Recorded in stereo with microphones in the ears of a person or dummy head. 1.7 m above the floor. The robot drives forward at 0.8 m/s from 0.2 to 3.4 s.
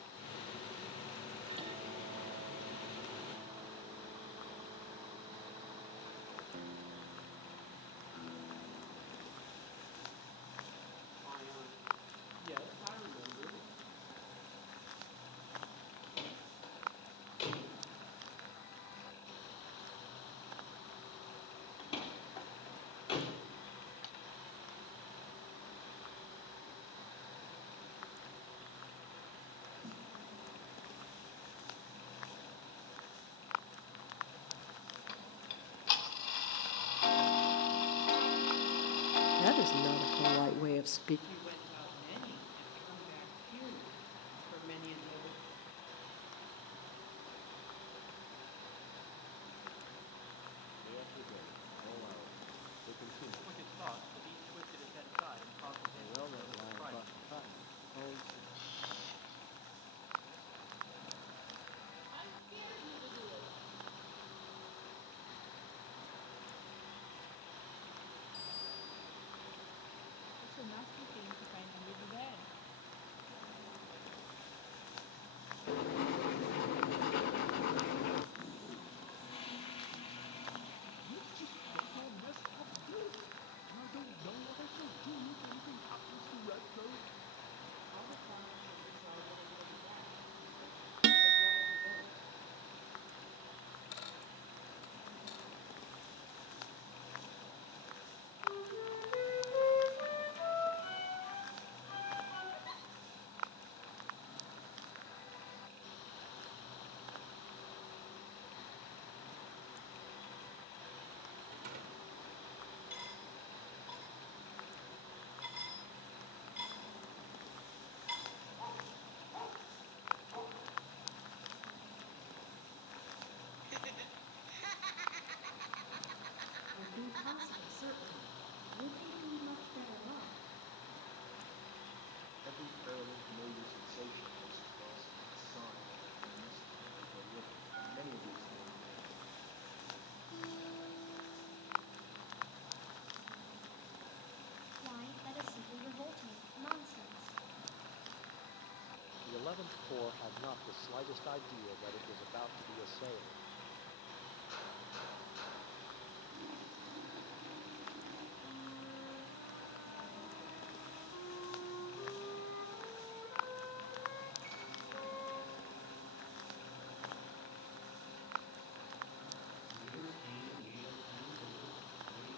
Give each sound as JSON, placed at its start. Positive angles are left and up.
{"t": 1.5, "sound": "a microwave", "side_deg": -25, "distance_m": 0.9}
{"t": 6.5, "sound": "a guitar", "side_deg": -40, "distance_m": 1.5}
{"t": 8.1, "sound": "a guitar", "side_deg": 65, "distance_m": 7.5}
{"t": 11.2, "sound": "a man speaking", "side_deg": -5, "distance_m": 3.0}
{"t": 16.0, "sound": "a door slam", "side_deg": 30, "distance_m": 5.5}
{"t": 21.8, "sound": "a door slam", "side_deg": 30, "distance_m": 3.5}
{"t": 24.0, "sound": "a splash", "side_deg": 45, "distance_m": 1.1}
{"t": 29.8, "sound": "a snare drum", "side_deg": -40, "distance_m": 1.5}
{"t": 35.1, "sound": "ticking", "side_deg": 50, "distance_m": 3.0}
{"t": 39.4, "sound": "a woman speaking", "side_deg": 55, "distance_m": 0.7}
{"t": 41.3, "sound": "a woman speaking", "side_deg": 60, "distance_m": 4.0}
{"t": 50.8, "sound": "a man speaking", "side_deg": 60, "distance_m": 1.8}
{"t": 53.5, "sound": "a man speaking", "side_deg": -5, "distance_m": 2.0}
{"t": 56.0, "sound": "a man speaking", "side_deg": 30, "distance_m": 0.5}
{"t": 58.5, "sound": "a camera shutter", "side_deg": 70, "distance_m": 3.5}
{"t": 62.1, "sound": "a woman speaking", "side_deg": -25, "distance_m": 3.0}
{"t": 68.3, "sound": "a bicycle bell", "side_deg": 30, "distance_m": 3.5}
{"t": 70.4, "sound": "a woman speaking", "side_deg": 30, "distance_m": 1.3}
{"t": 75.7, "sound": "writing", "side_deg": 45, "distance_m": 0.6}
{"t": 78.3, "sound": "a toilet flushing", "side_deg": 30, "distance_m": 0.9}
{"t": 81.0, "sound": "a man speaking", "side_deg": 70, "distance_m": 1.1}
{"t": 87.9, "sound": "a woman speaking", "side_deg": -35, "distance_m": 3.0}
{"t": 91.0, "sound": "a guitar", "side_deg": -60, "distance_m": 0.5}
{"t": 93.7, "sound": "a dropped coin", "side_deg": 60, "distance_m": 1.9}
{"t": 98.4, "sound": "a flute", "side_deg": 35, "distance_m": 8.5}
{"t": 102.5, "sound": "a giggle", "side_deg": 25, "distance_m": 4.0}
{"t": 111.5, "sound": "a rattle", "side_deg": -45, "distance_m": 1.8}
{"t": 112.9, "sound": "cutlery clinking", "side_deg": -5, "distance_m": 4.5}
{"t": 118.6, "sound": "a dog barking", "side_deg": 10, "distance_m": 5.0}
{"t": 123.6, "sound": "laughter", "side_deg": -50, "distance_m": 1.6}
{"t": 126.6, "sound": "a woman speaking", "side_deg": -50, "distance_m": 4.0}
{"t": 132.4, "sound": "a man speaking", "side_deg": -20, "distance_m": 2.5}
{"t": 137.7, "sound": "a bell", "side_deg": -65, "distance_m": 6.0}
{"t": 140.3, "sound": "a guitar", "side_deg": 40, "distance_m": 8.0}
{"t": 144.8, "sound": "a woman speaking", "side_deg": -5, "distance_m": 2.0}
{"t": 149.3, "sound": "a man speaking", "side_deg": 50, "distance_m": 0.6}
{"t": 154.5, "sound": "a gunshot", "side_deg": 80, "distance_m": 10.0}
{"t": 156.3, "sound": "a splash", "side_deg": -30, "distance_m": 1.6}
{"t": 158.4, "sound": "a flute", "side_deg": 70, "distance_m": 7.5}
{"t": 164.4, "sound": "a microwave", "side_deg": -85, "distance_m": 6.5}
{"t": 169.7, "sound": "a man speaking", "side_deg": 35, "distance_m": 7.5}